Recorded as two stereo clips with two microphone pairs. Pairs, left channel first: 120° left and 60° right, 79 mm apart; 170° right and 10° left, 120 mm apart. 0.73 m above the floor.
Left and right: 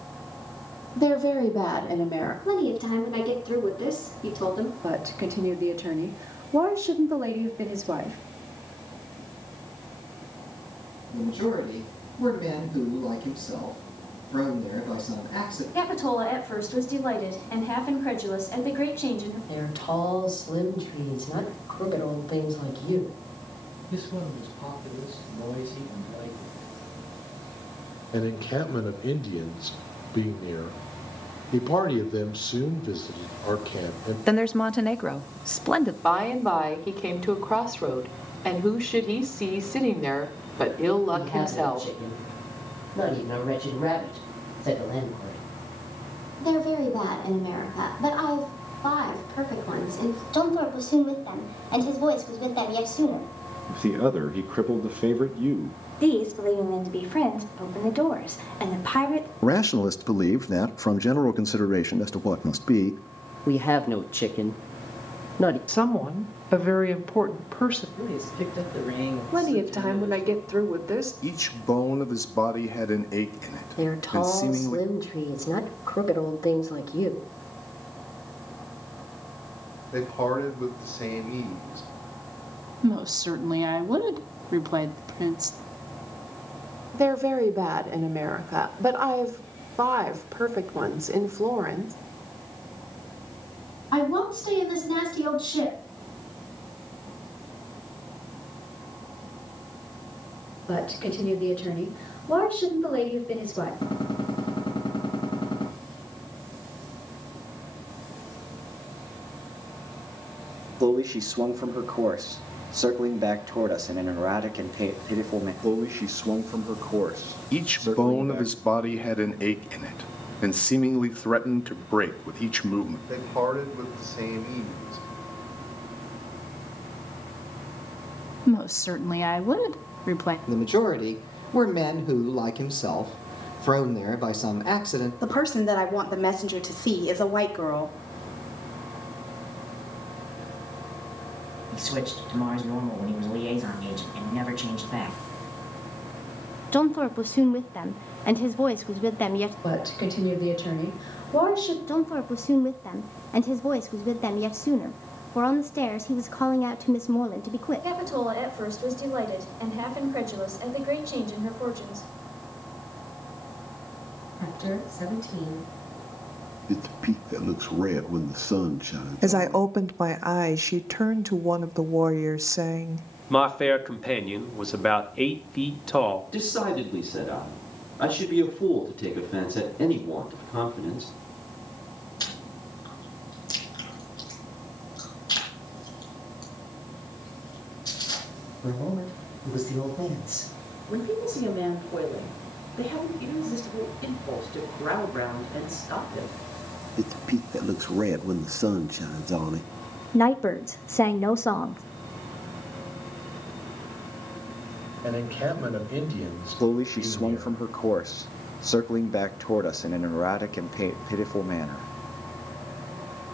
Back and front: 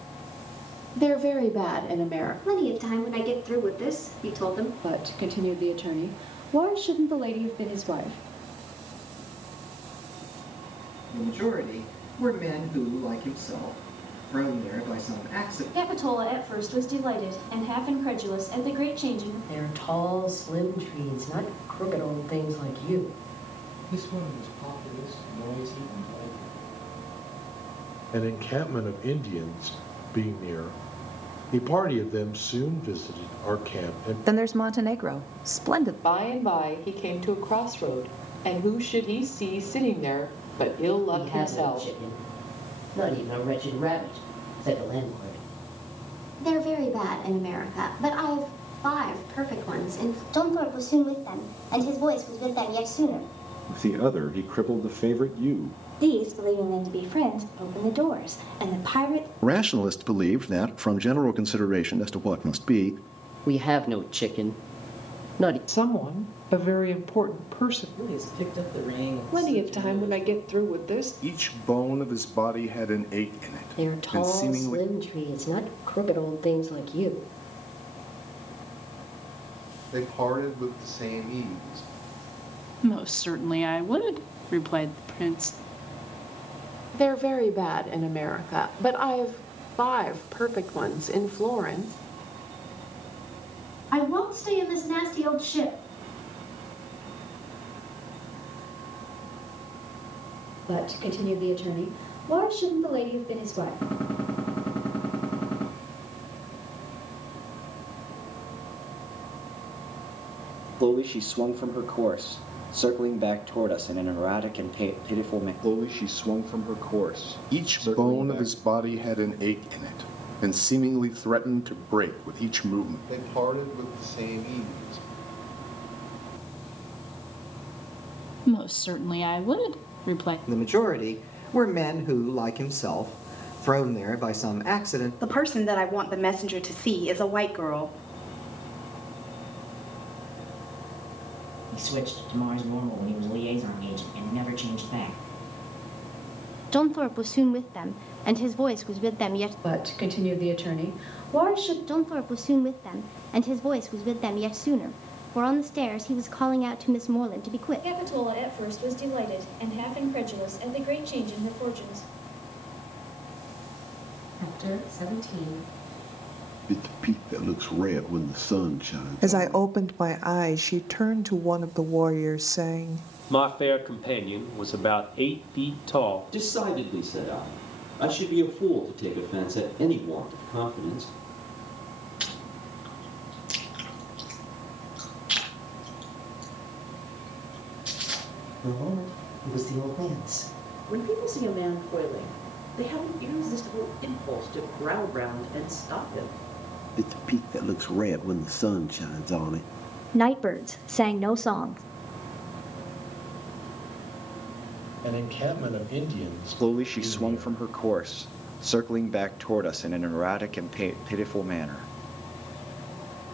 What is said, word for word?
They're very bad in America. Plenty of time when I get through with this, he told them. But, continued the attorney, why shouldn't the lady have been his wife? The majority were men who, like himself, thrown there by some accident. Capitola at first was delighted and half incredulous at the great change in her. They're tall, slim trees, not crooked old things like you. This one was populous, noisy, and light. An encampment of Indians being near, a party of them soon visited our camp. Then there's Montenegro. Splendid. By and by, he came to a crossroad, and who should he see sitting there but ill luck himself? Not even a wretched rabbit, said the landlord. They're very bad in America, but I've five perfect ones. And John Thorpe was soon with them, and his voice was with them yet sooner. With the other, he crippled the favorite ewe. These, believing them to be friends, opened the doors, and the pirate... Rationalists believed that, from general consideration as to what must be... We have no chicken. Not someone, a very important person. He has picked up the reins. Plenty of time when I get through with this. Each bone of his body had an ache in it. They're tall, seemingly... slim trees, not crooked old things like you. They parted with the same ease. Most certainly I would, replied the prince. They're very bad in America, but I've five perfect ones in Florence. I won't stay in this nasty old ship. But, continued the attorney, why shouldn't the lady have been his wife? Slowly she swung from her course, circling back toward us in an erratic and pitiful manner. Slowly she swung from her course. Each bone back. of his body had an ache in it, and seemingly threatened to break with each movement. They parted with the same ease. Most certainly I would, replied the majority were men who, like himself, thrown there by some accident. The person that I want the messenger to see is a white girl. He switched to Mars Normal when he was a liaison agent and never changed back. John Thorpe was soon with them, and his voice was with them yet... But, continued the attorney, why should... John Thorpe was soon with them, and his voice was with them yet sooner, for on the stairs he was calling out to Miss Moreland to be quick. Capitola at first was delighted and half incredulous at the great change in her fortunes. Chapter seventeen. It's a peak that looks red when the sun shines. As I opened my eyes, she turned to one of the warriors, saying, My fair companion was about eight feet tall. Decidedly, said I. I should be a fool to take offense at any want of confidence. For a moment, it was the old man's. When people see a man toiling, they have an irresistible impulse to crowd round and stop him. It's a peak that looks red when the sun shines on it. Nightbirds sang no songs. An encampment of Indians. Slowly she swung from her course, circling back toward us in an erratic and pitiful manner.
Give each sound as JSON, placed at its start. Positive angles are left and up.
{"t": 1.0, "sound": "a woman speaking", "azimuth_deg": 105, "distance_m": 1.6}
{"t": 2.5, "sound": "a woman speaking", "azimuth_deg": 100, "distance_m": 6.0}
{"t": 4.8, "sound": "a woman speaking", "azimuth_deg": -15, "distance_m": 1.7}
{"t": 11.1, "sound": "a man speaking", "azimuth_deg": 105, "distance_m": 8.0}
{"t": 15.7, "sound": "a woman speaking", "azimuth_deg": 65, "distance_m": 4.0}
{"t": 19.5, "sound": "a woman speaking", "azimuth_deg": 115, "distance_m": 4.5}
{"t": 23.9, "sound": "a man speaking", "azimuth_deg": 55, "distance_m": 10.0}
{"t": 28.1, "sound": "a man speaking", "azimuth_deg": 120, "distance_m": 1.9}
{"t": 34.3, "sound": "a woman speaking", "azimuth_deg": 50, "distance_m": 0.7}
{"t": 36.0, "sound": "a woman speaking", "azimuth_deg": -150, "distance_m": 1.9}
{"t": 41.1, "sound": "a woman speaking", "azimuth_deg": 70, "distance_m": 5.0}
{"t": 46.4, "sound": "a woman speaking", "azimuth_deg": 95, "distance_m": 5.5}
{"t": 50.3, "sound": "a woman speaking", "azimuth_deg": 130, "distance_m": 3.5}
{"t": 53.7, "sound": "a man speaking", "azimuth_deg": -20, "distance_m": 1.0}
{"t": 56.0, "sound": "a woman speaking", "azimuth_deg": 55, "distance_m": 2.0}
{"t": 59.4, "sound": "a man speaking", "azimuth_deg": 90, "distance_m": 0.7}
{"t": 63.5, "sound": "a woman speaking", "azimuth_deg": 90, "distance_m": 0.7}
{"t": 65.7, "sound": "a woman speaking", "azimuth_deg": -170, "distance_m": 1.2}
{"t": 68.0, "sound": "a man speaking", "azimuth_deg": 55, "distance_m": 9.0}
{"t": 69.3, "sound": "a woman speaking", "azimuth_deg": -5, "distance_m": 1.9}
{"t": 71.2, "sound": "a man speaking", "azimuth_deg": 130, "distance_m": 1.1}
{"t": 73.8, "sound": "a woman speaking", "azimuth_deg": 155, "distance_m": 1.9}
{"t": 79.9, "sound": "a man speaking", "azimuth_deg": 65, "distance_m": 4.0}
{"t": 82.8, "sound": "a woman speaking", "azimuth_deg": -90, "distance_m": 1.0}
{"t": 86.9, "sound": "a woman speaking", "azimuth_deg": -95, "distance_m": 1.3}
{"t": 93.9, "sound": "a woman speaking", "azimuth_deg": 110, "distance_m": 7.5}
{"t": 100.7, "sound": "a woman speaking", "azimuth_deg": 50, "distance_m": 8.5}
{"t": 103.8, "sound": "a gunshot", "azimuth_deg": 110, "distance_m": 3.5}
{"t": 110.8, "sound": "a man speaking", "azimuth_deg": -25, "distance_m": 1.3}
{"t": 115.6, "sound": "a man speaking", "azimuth_deg": -20, "distance_m": 1.1}
{"t": 117.5, "sound": "a man speaking", "azimuth_deg": 50, "distance_m": 1.0}
{"t": 123.1, "sound": "a man speaking", "azimuth_deg": -5, "distance_m": 3.0}
{"t": 128.5, "sound": "a woman speaking", "azimuth_deg": 160, "distance_m": 0.7}
{"t": 130.5, "sound": "a man speaking", "azimuth_deg": 120, "distance_m": 1.5}
{"t": 135.2, "sound": "a woman speaking", "azimuth_deg": 110, "distance_m": 1.8}
{"t": 141.7, "sound": "a man speaking", "azimuth_deg": 25, "distance_m": 4.5}
{"t": 146.7, "sound": "a woman speaking", "azimuth_deg": 120, "distance_m": 0.6}
{"t": 149.6, "sound": "a woman speaking", "azimuth_deg": 90, "distance_m": 3.5}
{"t": 151.9, "sound": "a woman speaking", "azimuth_deg": 85, "distance_m": 0.7}
{"t": 157.8, "sound": "a woman speaking", "azimuth_deg": -5, "distance_m": 3.0}
{"t": 164.4, "sound": "a woman speaking", "azimuth_deg": 75, "distance_m": 9.0}
{"t": 166.7, "sound": "a man speaking", "azimuth_deg": -50, "distance_m": 1.1}
{"t": 169.2, "sound": "a woman speaking", "azimuth_deg": -35, "distance_m": 0.6}
{"t": 173.3, "sound": "a man speaking", "azimuth_deg": -160, "distance_m": 0.9}
{"t": 176.3, "sound": "a man speaking", "azimuth_deg": 55, "distance_m": 9.0}
{"t": 182.2, "sound": "chewing", "azimuth_deg": 90, "distance_m": 4.5}
{"t": 188.6, "sound": "a man speaking", "azimuth_deg": 65, "distance_m": 4.5}
{"t": 190.9, "sound": "a woman speaking", "azimuth_deg": 65, "distance_m": 7.5}
{"t": 197.0, "sound": "a man speaking", "azimuth_deg": -105, "distance_m": 0.9}
{"t": 200.1, "sound": "a woman speaking", "azimuth_deg": 105, "distance_m": 0.7}
{"t": 205.0, "sound": "a man speaking", "azimuth_deg": 5, "distance_m": 2.5}
{"t": 206.6, "sound": "a man speaking", "azimuth_deg": 95, "distance_m": 0.7}